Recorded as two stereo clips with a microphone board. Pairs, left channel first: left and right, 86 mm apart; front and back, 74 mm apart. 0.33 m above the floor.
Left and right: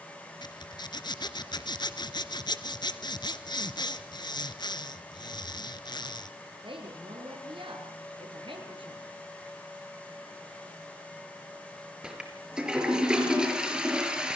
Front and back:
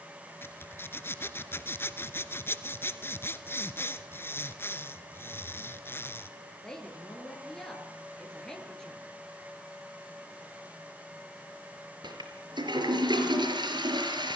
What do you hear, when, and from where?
0.4 s a zipper: 60° left, 1.6 m
6.6 s a woman speaking: 85° right, 6.5 m
12.0 s a toilet flushing: 170° right, 5 m